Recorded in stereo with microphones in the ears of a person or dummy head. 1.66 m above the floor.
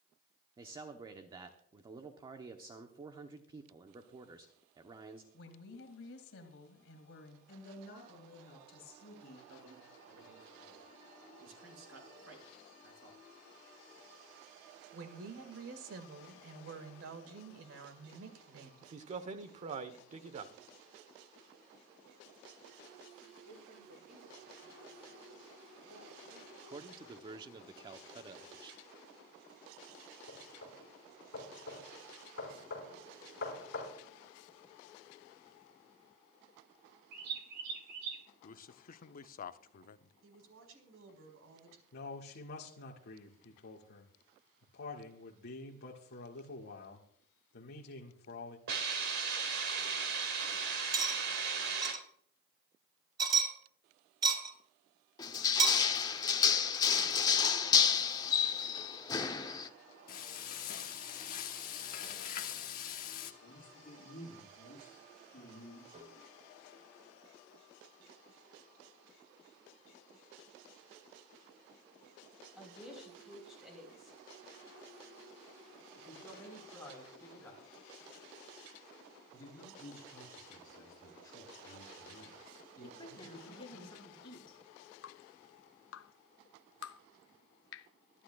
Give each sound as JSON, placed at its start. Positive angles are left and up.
{"t": 0.6, "sound": "a man speaking", "side_deg": -30, "distance_m": 0.9}
{"t": 5.3, "sound": "a woman speaking", "side_deg": 85, "distance_m": 2.5}
{"t": 7.5, "sound": "a woman speaking", "side_deg": 50, "distance_m": 9.0}
{"t": 9.5, "sound": "a man speaking", "side_deg": -85, "distance_m": 5.5}
{"t": 14.9, "sound": "a woman speaking", "side_deg": -80, "distance_m": 1.9}
{"t": 18.8, "sound": "a man speaking", "side_deg": -45, "distance_m": 1.0}
{"t": 23.4, "sound": "a woman speaking", "side_deg": -50, "distance_m": 7.5}
{"t": 26.7, "sound": "a man speaking", "side_deg": -20, "distance_m": 0.8}
{"t": 30.3, "sound": "knocking", "side_deg": 55, "distance_m": 4.5}
{"t": 37.1, "sound": "a bird", "side_deg": -70, "distance_m": 2.5}
{"t": 38.4, "sound": "a man speaking", "side_deg": 45, "distance_m": 0.6}
{"t": 40.2, "sound": "a woman speaking", "side_deg": -85, "distance_m": 4.5}
{"t": 41.9, "sound": "a man speaking", "side_deg": 55, "distance_m": 1.5}
{"t": 48.7, "sound": "a hiss", "side_deg": -70, "distance_m": 3.5}
{"t": 50.9, "sound": "cutlery clinking", "side_deg": -20, "distance_m": 4.0}
{"t": 55.2, "sound": "crushing", "side_deg": 30, "distance_m": 0.8}
{"t": 60.1, "sound": "frying", "side_deg": 45, "distance_m": 1.0}
{"t": 63.4, "sound": "a man speaking", "side_deg": 40, "distance_m": 7.5}
{"t": 65.9, "sound": "dishes clattering", "side_deg": -45, "distance_m": 4.0}
{"t": 72.6, "sound": "a woman speaking", "side_deg": -5, "distance_m": 4.5}
{"t": 76.0, "sound": "a man speaking", "side_deg": 10, "distance_m": 4.5}
{"t": 79.3, "sound": "a man speaking", "side_deg": 15, "distance_m": 8.0}
{"t": 82.8, "sound": "a woman speaking", "side_deg": 20, "distance_m": 5.0}
{"t": 85.0, "sound": "dripping", "side_deg": 70, "distance_m": 0.5}